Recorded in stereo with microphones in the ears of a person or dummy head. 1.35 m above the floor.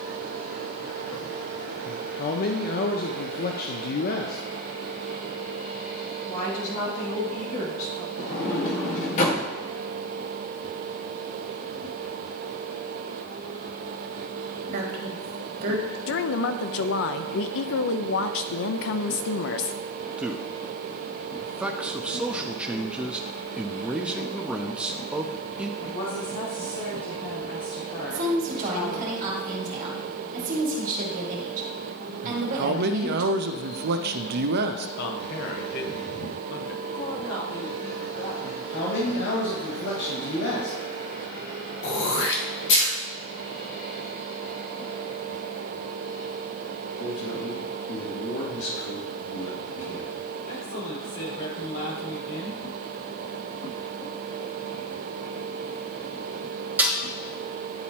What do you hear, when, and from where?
1.9 s a man speaking: 55° left (ahead or behind), 0.5 m
6.3 s a woman speaking: 45° left (ahead or behind), 2 m
8.2 s a sliding door: 40° left (ahead or behind), 1.5 m
14.7 s a woman speaking: 50° right (ahead or behind), 1.5 m
16.1 s a woman speaking: 65° left (ahead or behind), 0.5 m
20.2 s a man speaking: 10° right (ahead or behind), 0.5 m
25.8 s a woman speaking: 55° left (ahead or behind), 1.1 m
28.1 s a woman speaking: 45° right (ahead or behind), 2 m
32.2 s a man speaking: 65° right (ahead or behind), 0.6 m
35.0 s a man speaking: 60° left (ahead or behind), 1.1 m
36.9 s a woman speaking: 70° left (ahead or behind), 3 m
38.4 s a man speaking: 70° left (ahead or behind), 2 m
41.8 s throat clearing: 65° left (ahead or behind), 1.2 m
47.0 s a man speaking: 65° left (ahead or behind), 2.5 m
50.5 s a man speaking: 85° left, 3.5 m
56.8 s a snare drum: 10° right (ahead or behind), 2 m